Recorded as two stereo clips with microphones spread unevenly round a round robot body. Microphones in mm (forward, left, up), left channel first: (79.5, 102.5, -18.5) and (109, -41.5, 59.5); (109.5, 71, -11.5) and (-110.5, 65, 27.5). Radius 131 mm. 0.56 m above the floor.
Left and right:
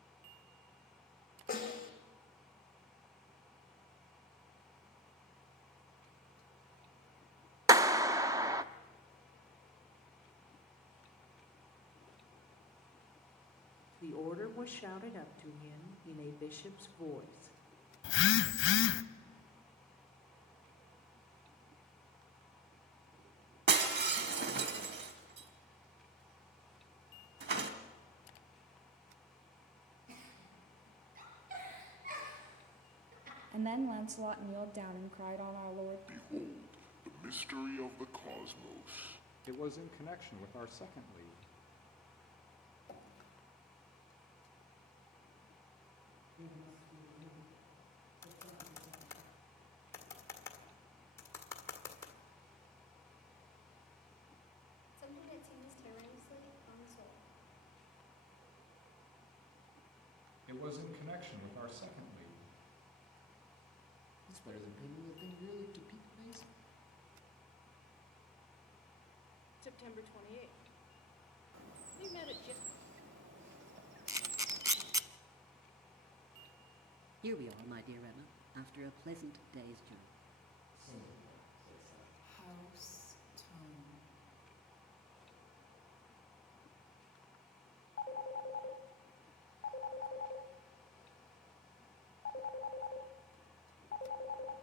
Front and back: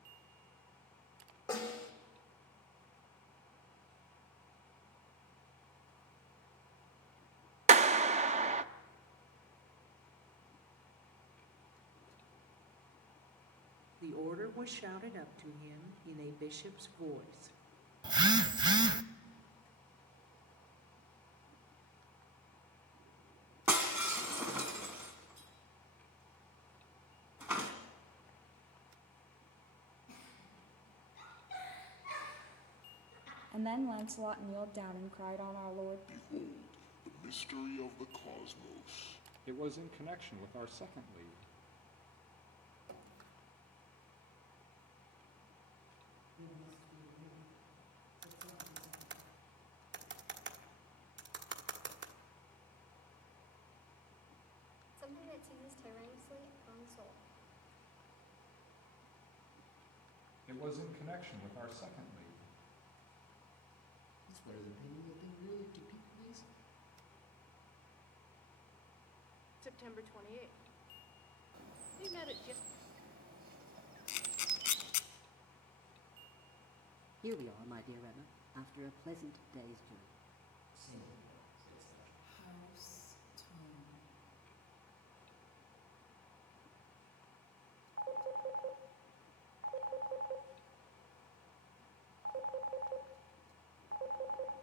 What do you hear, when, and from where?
1.5 s a snare drum: 75° left, 8 m
7.7 s a clap: 165° left, 0.6 m
14.0 s a woman speaking: 145° left, 1.6 m
18.0 s a phone buzzing: 120° left, 0.5 m
23.7 s breaking glass: 95° right, 1.8 m
30.1 s a giggle: 60° right, 7.5 m
33.5 s a woman speaking: 130° right, 0.8 m
36.1 s a man speaking: 30° left, 0.9 m
39.5 s a man speaking: 120° left, 0.9 m
42.9 s dripping: 165° left, 2 m
46.4 s a man speaking: 120° right, 8 m
48.2 s typing on a keyboard: 150° left, 1.6 m
55.0 s a woman speaking: 100° left, 3 m
60.5 s a man speaking: 95° right, 3.5 m
64.3 s a man speaking: 15° left, 3.5 m
69.6 s a woman speaking: 80° left, 1.6 m
71.5 s a bird: 120° right, 1.4 m
74.1 s a camera shutter: 25° right, 0.8 m
77.2 s a man speaking: 95° right, 0.7 m
80.8 s a man speaking: 130° right, 8 m
82.2 s a woman speaking: 25° left, 6 m
88.0 s a phone ringing: 150° left, 1.4 m